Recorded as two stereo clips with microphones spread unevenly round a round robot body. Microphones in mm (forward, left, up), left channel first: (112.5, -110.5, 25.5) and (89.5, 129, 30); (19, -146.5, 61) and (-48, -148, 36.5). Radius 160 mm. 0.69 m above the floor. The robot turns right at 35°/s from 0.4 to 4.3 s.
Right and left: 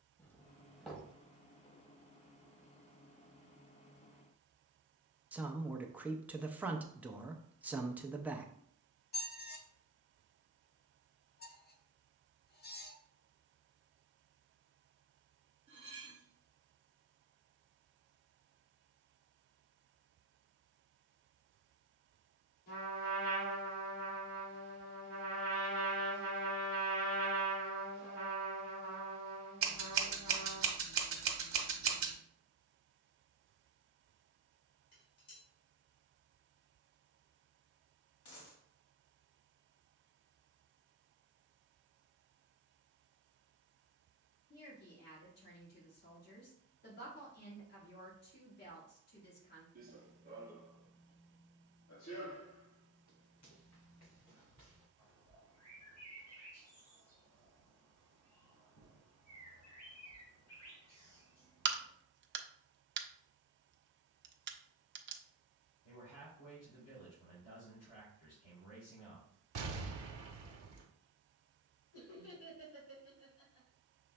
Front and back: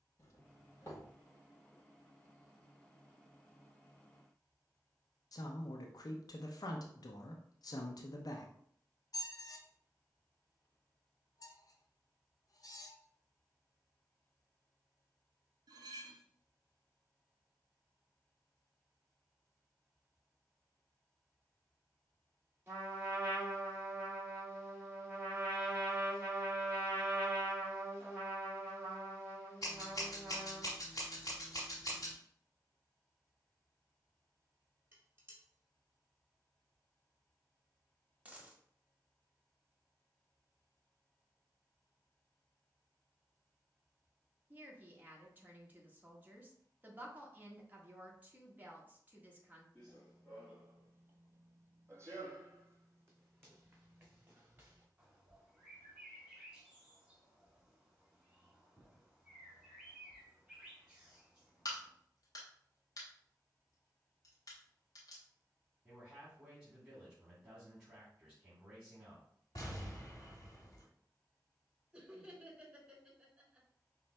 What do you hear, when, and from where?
0.2 s a doorbell: 15° right, 1.4 m; by 1.1 s 5° left, 1.4 m
5.3 s a man speaking: 15° left, 0.7 m
9.1 s a squeak: 30° right, 0.7 m
15.7 s cutlery clinking: 170° left, 0.5 m
22.7 s a trumpet: 135° right, 2.5 m
29.6 s scissors: 70° left, 1.0 m
34.9 s dishes clattering: 125° right, 2 m
38.2 s a dropped coin: 105° right, 1.2 m
44.5 s a woman speaking: 135° right, 1.5 m
49.8 s running footsteps: 60° left, 1.0 m; by 54.9 s 120° right, 3 m
55.0 s a bird: 110° right, 2.5 m
61.6 s a crack: 55° left, 0.6 m
65.8 s a man speaking: 110° right, 2.5 m
69.5 s an explosion: 75° left, 1.1 m
71.9 s laughter: 110° right, 3 m